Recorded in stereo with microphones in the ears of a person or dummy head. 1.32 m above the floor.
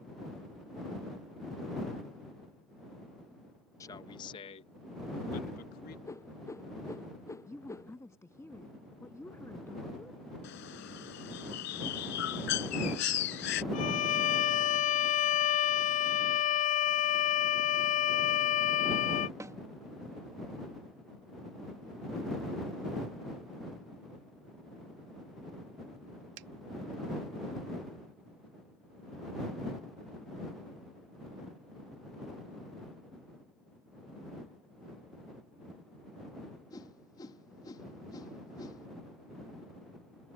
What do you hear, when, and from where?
3.8 s a man speaking: 20° left (ahead or behind); by 6.0 s 60° left (ahead or behind)
6.0 s a whoosh: 15° left (ahead or behind)
7.5 s a woman speaking: 10° left (ahead or behind)
10.4 s a bird: 70° left (ahead or behind)
13.7 s a violin: 50° left (ahead or behind)
19.4 s a snare drum: 15° right (ahead or behind)
26.4 s a finger snap: 70° right (ahead or behind)
36.7 s a whoosh: 25° left (ahead or behind)